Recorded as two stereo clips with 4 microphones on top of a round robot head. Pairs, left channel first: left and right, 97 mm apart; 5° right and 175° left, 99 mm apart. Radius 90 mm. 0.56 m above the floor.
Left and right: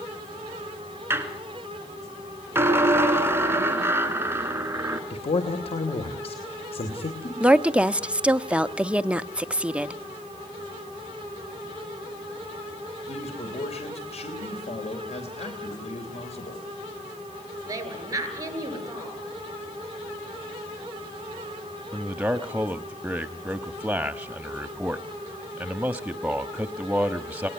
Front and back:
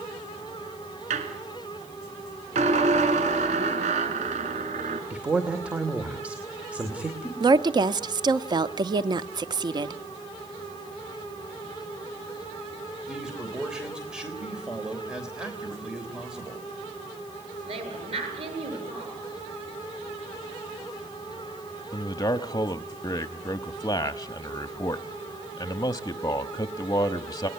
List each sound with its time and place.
1.1 s a squeak: 160° right, 2.5 m
5.1 s a man speaking: 95° left, 2.5 m
7.4 s a woman speaking: 165° right, 1.0 m
13.1 s a man speaking: 90° left, 3.5 m
17.7 s a woman speaking: 145° right, 8.5 m
21.9 s a man speaking: 20° right, 1.0 m